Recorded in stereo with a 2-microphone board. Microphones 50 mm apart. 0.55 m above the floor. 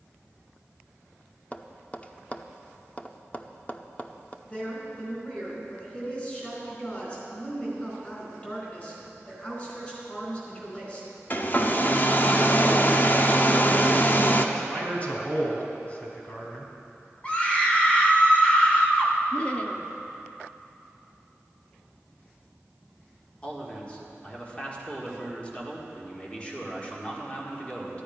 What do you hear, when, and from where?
1.5 s tapping: 30° left (ahead or behind), 0.5 m
4.5 s a woman speaking: 30° left (ahead or behind), 4.5 m
11.3 s a hair dryer: 40° left (ahead or behind), 0.6 m
14.6 s a man speaking: 35° left (ahead or behind), 3.5 m
17.2 s a scream: 25° left (ahead or behind), 1.6 m
19.3 s laughter: 25° left (ahead or behind), 0.8 m
23.4 s a man speaking: 25° left (ahead or behind), 1.8 m